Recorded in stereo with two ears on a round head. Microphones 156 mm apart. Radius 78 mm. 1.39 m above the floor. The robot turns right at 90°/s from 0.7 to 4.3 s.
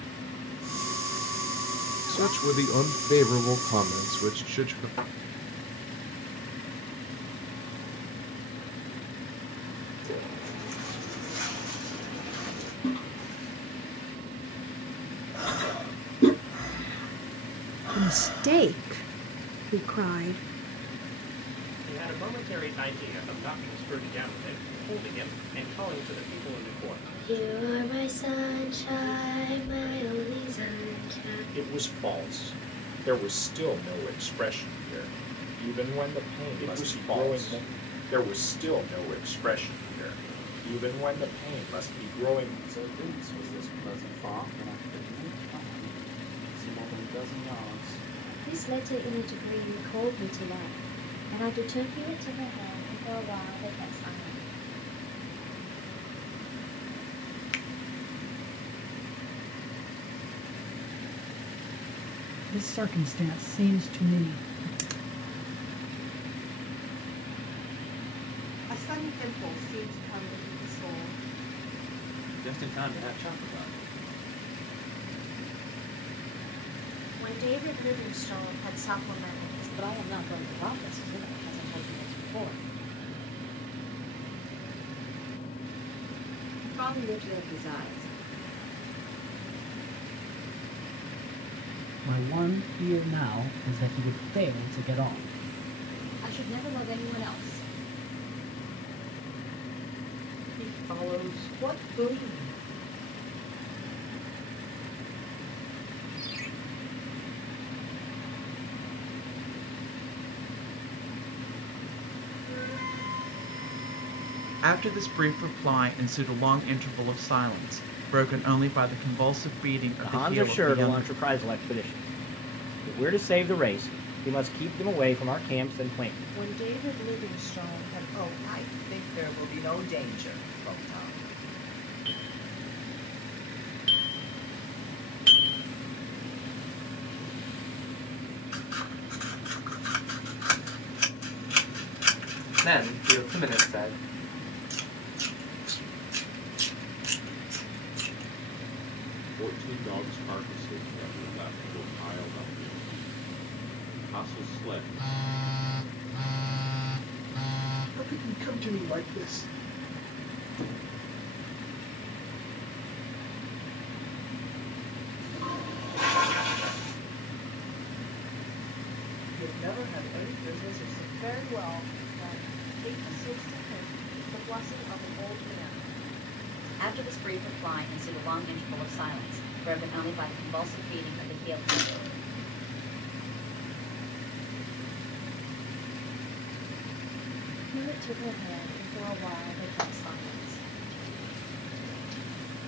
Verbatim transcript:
Such were the unfavorable comments which Chichikov mistake, he cried. He had a momentary idea of knocking Scrooge down with it, holding him, and calling to the people in the court. You are my sunshine, my only sunshine. It was false. There was still no expression here. Even when the pain it must was be false. growing more. There was still no expression here. Even when the pain must be growing. So this was this pleasant farm that after many times, some more than a dozen yards. This letter Imogen Green called me to them, and after taking it to her hand, and for a while they kept silent. This circumstance seems to me a sudden impulse seemed to come into his soul. Just in time to have chocolate about it. When David Livingstone had supplemented his... But I am not going to office, isn't it? As I told you once before. Father lifted up his eyes. My one fear now is that he would fail to get on. I should never love anyone else. He follows what gleam? After this brief reply ensued a long interval of silence, broken only by the convulsive beating of the, the Hans heel are sure of the to launch reprisal expeditions. If we're to save the race, we must keep them away from our camps and claims. When David Livingstone had... Oh, I think there will be no danger, spoke Tom. Then the Illuminist said, Fourteen dogs' carcasses that were left were piled up. Castle's sled. How could you come to me like this? We have never had any business or so very well. Then take the silks to him, the blessing of an old man. After this brief reply ensued a long interval of silence, broken only by the convulsive beating of the heel. Hewitt took her hand, and for a while they kept silence.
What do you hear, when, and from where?
2.1 s a man speaking: 60° left, 0.5 m; by 4.9 s 100° right, 0.5 m
5.0 s a thud: 20° left (ahead or behind), 3.5 m
10.0 s footsteps: 20° left (ahead or behind), 3.5 m; by 12.7 s 30° left (ahead or behind), 2.5 m
12.8 s a toilet flushing: 35° left (ahead or behind), 1.9 m
15.3 s a gasp: 10° left (ahead or behind), 1.8 m
17.9 s a woman speaking: 60° right (ahead or behind), 0.5 m
21.9 s a man speaking: 5° left (ahead or behind), 2.0 m
27.1 s singing: 25° left (ahead or behind), 4 m
31.5 s a man speaking: centre (ahead or behind), 1.7 m
36.6 s a man speaking: 15° left (ahead or behind), 4 m
42.7 s a man speaking: 15° left (ahead or behind), 3.5 m
48.5 s a woman speaking: 55° left (ahead or behind), 2 m
52.0 s a woman speaking: 5° left (ahead or behind), 2.5 m
57.5 s a finger snap: 65° left (ahead or behind), 0.6 m
62.5 s a man speaking: 5° right (ahead or behind), 0.6 m
64.8 s a finger snap: 85° right, 0.7 m
68.7 s a woman speaking: 15° left (ahead or behind), 3.5 m
72.4 s a man speaking: 55° left (ahead or behind), 2.5 m
77.2 s a woman speaking: 80° left, 1.4 m
79.8 s a woman speaking: 15° left (ahead or behind), 2.5 m
86.6 s a woman speaking: 5° left (ahead or behind), 3 m
92.0 s a man speaking: 45° right (ahead or behind), 0.6 m
96.2 s a woman speaking: 15° left (ahead or behind), 1.4 m
100.6 s a woman speaking: 20° left (ahead or behind), 3.5 m
106.2 s a ringtone: 40° left (ahead or behind), 4 m
112.5 s a flute: 35° left (ahead or behind), 2.5 m
114.6 s a woman speaking: 80° right, 0.8 m
120.0 s a man speaking: 10° left (ahead or behind), 0.6 m
126.3 s a woman speaking: 35° left (ahead or behind), 1.0 m
128.1 s a man speaking: 55° left (ahead or behind), 1.3 m
132.1 s a bell: 5° left (ahead or behind), 2.5 m
138.5 s scissors: 40° left (ahead or behind), 4 m
142.6 s a man speaking: 15° left (ahead or behind), 3.5 m
144.7 s chewing: 15° right (ahead or behind), 0.7 m
149.4 s a man speaking: 35° left (ahead or behind), 1.9 m
154.9 s a phone buzzing: 10° left (ahead or behind), 1.8 m
158.0 s a man speaking: 45° left (ahead or behind), 3 m
160.6 s a squeak: 70° left (ahead or behind), 1.1 m
165.2 s a toilet flushing: 35° left (ahead or behind), 3 m
169.4 s a woman speaking: 15° left (ahead or behind), 2.5 m
171.1 s a woman speaking: 15° left (ahead or behind), 3.5 m
176.8 s a woman speaking: 20° left (ahead or behind), 4 m
181.7 s a gunshot: 70° left (ahead or behind), 0.7 m
187.7 s a woman speaking: 15° left (ahead or behind), 1.7 m
189.8 s frying: 25° left (ahead or behind), 3.5 m